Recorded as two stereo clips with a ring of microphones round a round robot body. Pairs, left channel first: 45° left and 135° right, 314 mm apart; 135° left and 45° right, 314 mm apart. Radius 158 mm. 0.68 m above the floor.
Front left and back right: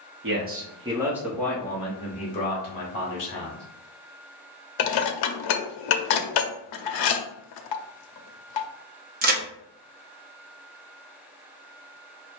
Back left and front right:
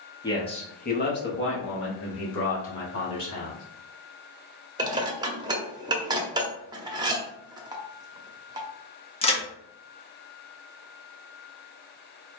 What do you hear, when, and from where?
0.2 s a man speaking: 155° right, 1.1 m; by 3.6 s 95° left, 2 m
4.8 s dishes clattering: 30° left, 0.6 m
9.2 s a crack: 170° right, 1.1 m